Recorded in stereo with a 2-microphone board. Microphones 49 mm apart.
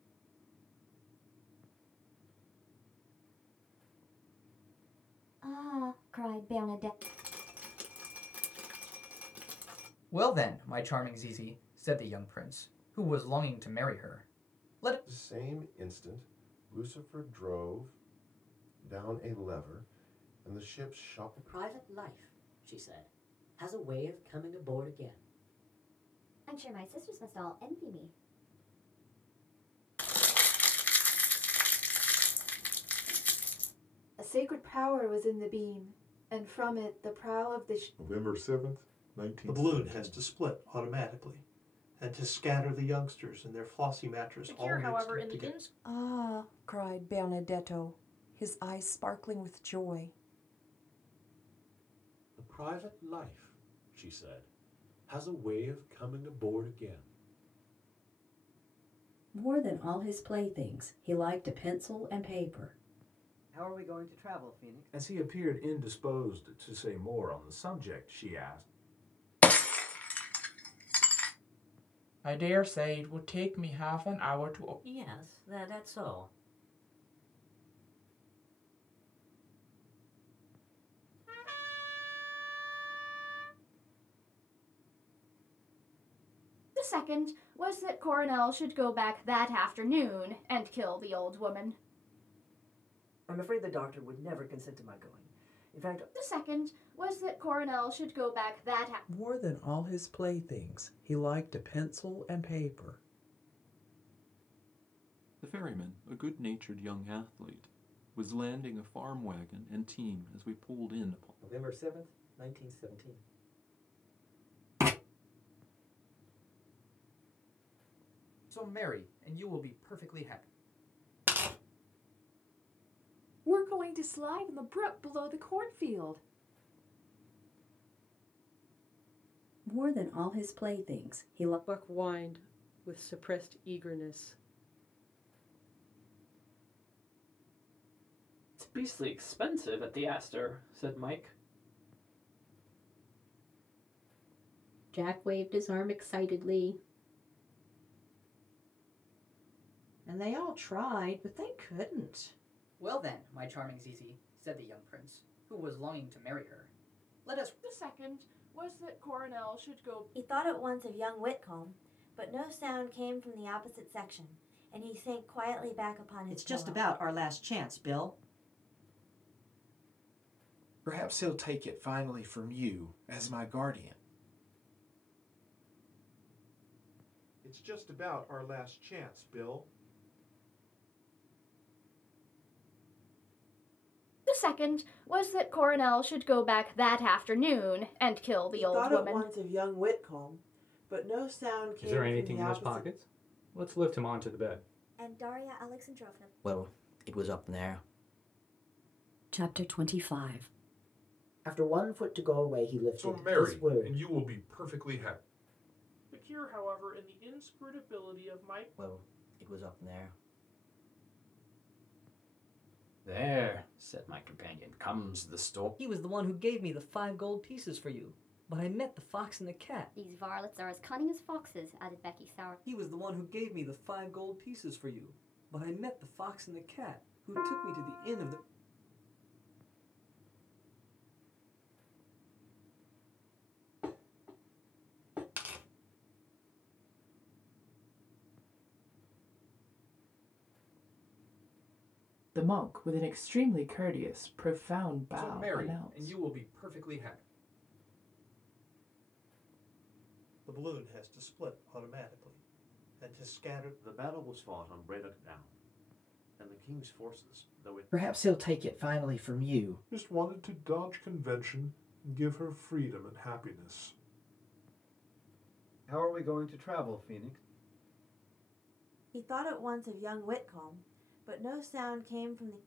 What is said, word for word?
Ah, cried Bernadette. Well then, my charming Zizi, said the young prince, who was longing to marry her. Let it... The same instant, Lucifer drove down a lever, and the ship shot... The private life, she said, has a way of coming aboard again. I'm sure my sisters must all envy me. A sacred power was in the beam, and from it the prow of the sh November seventh, nineteen The balloon has to split automatically, and to scatter the youngsters in their flossy mattress. The cure, however, in the ins- Ah, cried Bernadetto, his eyes sparkling with joy. The private life, she said, has a way of coming aboard again. More than all his playthings, he liked a pencil and paper. How are we going to travel, Phoenix? As he appeared indisposed to say more on the subject, she asked, I dare say it would take me half an hour to... Yes, that, that's so. The second was that Coronel should go back that afternoon and kill the old woman. I'm afraid the doctor would never consent to my going. In fact, the second was that Coronel should go back that ha- More than all his playthings, he liked a pencil and paper. The ferryman, a good-natured young athlete, was landing a farm wagon and team as we pulled in upon November seventh, nineteen seventeen. So marry, and you will be perfectly happy. We're going to slide in the brook below the cornfield. More than all his playthings, he loved... Buck whined with suppressed eagerness. It's beastly expensive at the Astor, said Mike. Jack waved his arm excitedly. And they all tried, but they couldn't. Well then, my charming Zizi, said the young prince, who was longing to marry her. Let us... The second was that Coronel should go... He thought at once of young Whitcomb, but no sound came from the opposite section, and he sank quietly back upon his It's pillow. Just about our last chance, Bill. Perhaps he'll take it finally from you as my guardian. It's just about our last chance, Bill. The second was that Coronel should go back that afternoon and kill the he old woman. He thought at once of young Whitcomb, but no sound came. Is there anything in those pockets? Let's lift him onto the bed. And Daria Alexandrovna. Well, it was up there. Chapter twenty-five. After one foot to go away, he lifted so marry, this word. And you will be perfectly happy. The cure, however, in the inscrutability of Mike... Well, it was up there. There, said my companion, comes the storm. He was the one who gave me the five gold pieces for you. But I met the fox and the cat. These varlets are as cunning as foxes, added Becky sour. He was the one who gave me the five gold pieces for you. But I met the fox and the cat, who took me to the inn of the... The monk, with an extremely courteous, profound bow, so marry, announced, and you will be perfectly happy. The balloon has to split automatically, and to scatter... The battle was fought on Braddock Down, and the king's forces, though it... Perhaps he'll take it finally from you. Just wanted to dodge convention and give her freedom and happiness. How are we going to travel, Phoenix? He thought at once of young Whitcomb, but no sound came from the...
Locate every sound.
5.4 s a woman speaking: 25° right (ahead or behind), 1.2 m
7.0 s dripping: 30° right (ahead or behind), 0.9 m
10.1 s a man speaking: 80° left, 0.8 m
15.1 s a man speaking: 40° right (ahead or behind), 1.9 m
21.4 s a man speaking: 60° right (ahead or behind), 1.7 m
26.5 s a woman speaking: 40° right (ahead or behind), 1.1 m
30.0 s crumpling: 30° left (ahead or behind), 0.8 m
34.2 s a woman speaking: 60° right (ahead or behind), 1.6 m
38.0 s a man speaking: 55° right (ahead or behind), 1.1 m
39.5 s a man speaking: 60° right (ahead or behind), 1.5 m
44.5 s a woman speaking: 30° right (ahead or behind), 0.9 m
45.9 s a woman speaking: 65° left (ahead or behind), 0.5 m
52.4 s a man speaking: 55° right (ahead or behind), 1.6 m
59.3 s a woman speaking: 35° right (ahead or behind), 1.9 m
63.5 s a man speaking: 70° right (ahead or behind), 0.8 m
64.9 s a man speaking: 55° right (ahead or behind), 1.4 m
69.4 s breaking glass: 30° left (ahead or behind), 0.6 m
72.2 s a woman speaking: 25° right (ahead or behind), 1.0 m
74.8 s a man speaking: 45° right (ahead or behind), 1.6 m
81.3 s a trumpet: 50° right (ahead or behind), 1.5 m
86.8 s a woman speaking: 55° right (ahead or behind), 0.8 m
93.3 s a man speaking: 70° right (ahead or behind), 1.6 m
96.2 s a woman speaking: 70° right (ahead or behind), 1.2 m
99.1 s a woman speaking: 65° left (ahead or behind), 0.6 m
105.4 s a man speaking: 30° right (ahead or behind), 0.5 m
111.4 s a man speaking: 60° right (ahead or behind), 1.5 m
114.8 s writing: 80° right, 1.7 m
118.5 s a man speaking: 75° left (ahead or behind), 0.7 m
121.3 s tearing paper: 40° right (ahead or behind), 0.8 m
123.5 s a woman speaking: 45° right (ahead or behind), 0.8 m
129.7 s a woman speaking: 50° right (ahead or behind), 0.7 m
131.7 s a woman speaking: 25° left (ahead or behind), 0.5 m
138.6 s a woman speaking: 60° right (ahead or behind), 1.2 m
144.9 s a woman speaking: 35° right (ahead or behind), 1.3 m
150.1 s a woman speaking: 50° right (ahead or behind), 0.9 m
152.8 s a man speaking: 70° right (ahead or behind), 1.3 m
157.6 s a woman speaking: 55° right (ahead or behind), 1.2 m
160.2 s a woman speaking: 40° right (ahead or behind), 1.1 m
166.3 s a man speaking: 75° right (ahead or behind), 1.2 m
170.9 s a man speaking: 55° right (ahead or behind), 0.9 m
177.4 s a man speaking: 35° right (ahead or behind), 0.9 m
184.3 s a woman speaking: 30° left (ahead or behind), 0.5 m
188.6 s a woman speaking: 60° right (ahead or behind), 1.3 m
191.8 s a man speaking: 25° right (ahead or behind), 0.8 m
195.0 s a woman speaking: 85° right, 1.1 m
196.4 s a man speaking: centre (ahead or behind), 0.6 m
199.3 s a woman speaking: 40° right (ahead or behind), 0.5 m
201.4 s a man speaking: 40° right (ahead or behind), 1.3 m
203.0 s a man speaking: 50° right (ahead or behind), 1.8 m
206.1 s a woman speaking: 65° right (ahead or behind), 1.2 m
208.8 s a man speaking: 75° right (ahead or behind), 1.5 m
213.1 s a man speaking: 75° right (ahead or behind), 1.0 m
215.8 s a man speaking: 20° right (ahead or behind), 0.8 m
220.0 s a woman speaking: 35° right (ahead or behind), 0.7 m
222.7 s a man speaking: 80° right, 1.1 m
227.3 s a piano: 50° right (ahead or behind), 0.9 m
233.8 s dishes clattering: 30° right (ahead or behind), 1.4 m
235.4 s tearing paper: 35° right (ahead or behind), 0.8 m
242.3 s a woman speaking: 55° right (ahead or behind), 0.7 m
245.2 s a man speaking: 55° right (ahead or behind), 1.6 m
250.5 s a man speaking: 60° right (ahead or behind), 1.0 m
253.8 s a man speaking: 75° right (ahead or behind), 1.2 m
257.9 s a man speaking: 25° right (ahead or behind), 1.2 m
259.9 s a man speaking: 75° right (ahead or behind), 1.2 m
265.9 s a man speaking: 5° right (ahead or behind), 0.8 m
269.1 s a woman speaking: 75° right (ahead or behind), 0.8 m